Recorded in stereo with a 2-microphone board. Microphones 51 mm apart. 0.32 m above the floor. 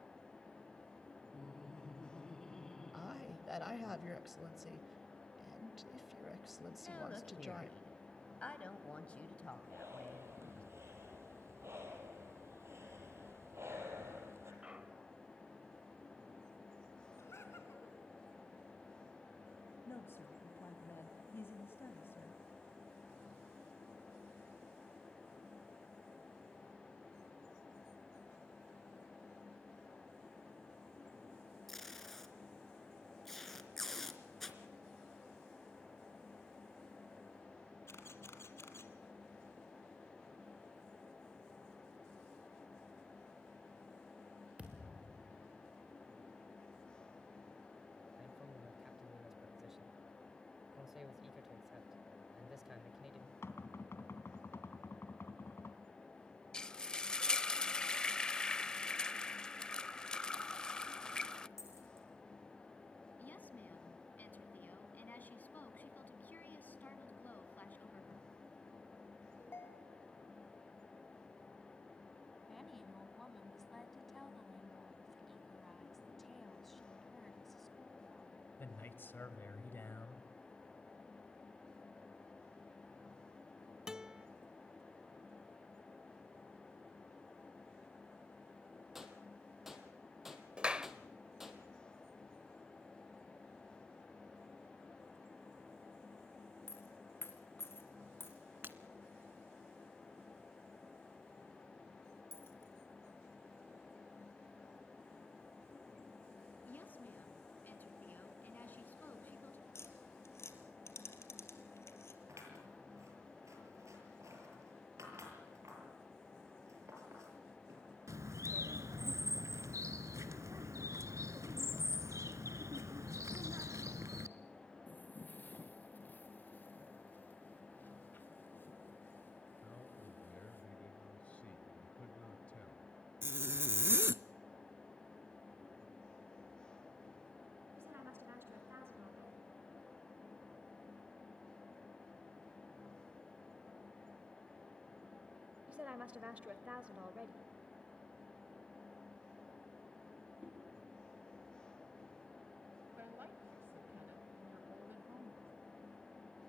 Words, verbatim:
I, that I have, Your Excellency. And if Your Excellency now wants to here. join... I don't want you to talk that way. No, sir, replied the man. He's in the study, sir. Conseil was eager to accept, and this time the Canadian... Yes, ma'am, answered Theo, and as she spoke, she felt a curious, startled glow flash over her. Many an old woman was led to tell the Langoy with eager eyes the tales she had heard as a schoolgirl. The nights are very down. You said I must have asked you a thousand already. But I like this, kind of more old and home.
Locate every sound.
1.3 s laughter: 10° left (ahead or behind), 2.5 m
2.9 s a woman speaking: 5° right (ahead or behind), 1.3 m
6.8 s a woman speaking: 25° left (ahead or behind), 1.5 m
9.6 s breathing: 55° right (ahead or behind), 4.5 m
14.6 s a clunk: 25° right (ahead or behind), 1.2 m
17.2 s laughter: 60° left (ahead or behind), 4 m
19.9 s a woman speaking: 50° left (ahead or behind), 1.7 m
31.7 s tape being pulled: 10° left (ahead or behind), 3 m
37.9 s a camera shutter: 60° left (ahead or behind), 2.5 m
44.6 s a thud: 20° right (ahead or behind), 3.5 m
48.2 s a man speaking: 5° right (ahead or behind), 0.9 m
53.4 s knocking: 60° left (ahead or behind), 2.0 m
56.5 s frying: 15° left (ahead or behind), 0.6 m
61.6 s a dropped coin: 80° left, 8.5 m
63.2 s a woman speaking: 35° left (ahead or behind), 2.5 m
69.4 s a ringtone: 50° left (ahead or behind), 1.8 m
72.5 s a woman speaking: 5° left (ahead or behind), 2 m
78.6 s a man speaking: 45° left (ahead or behind), 1.9 m
83.9 s a guitar: 10° right (ahead or behind), 0.6 m
89.0 s a gunshot: 5° right (ahead or behind), 3 m
90.6 s a clap: 20° right (ahead or behind), 0.9 m
96.7 s a dropped coin: 50° left (ahead or behind), 3.5 m
98.6 s breaking glass: 45° right (ahead or behind), 1.6 m
102.3 s a dropped coin: 55° left (ahead or behind), 4.5 m
106.7 s a woman speaking: 35° left (ahead or behind), 3 m
109.8 s tapping: 60° left (ahead or behind), 3.5 m
112.3 s scissors: 75° right (ahead or behind), 7.5 m
118.1 s a bird: 85° right, 1.0 m
124.9 s footsteps: 35° left (ahead or behind), 1.4 m; by 130.6 s 40° left (ahead or behind), 4.5 m
129.6 s a man speaking: 30° left (ahead or behind), 1.5 m
133.2 s a zipper: 55° right (ahead or behind), 0.5 m
137.8 s a woman speaking: 50° right (ahead or behind), 4.5 m
145.7 s a woman speaking: 25° right (ahead or behind), 1.1 m
150.4 s a whoosh: 25° right (ahead or behind), 6 m
153.0 s a woman speaking: 45° right (ahead or behind), 1.5 m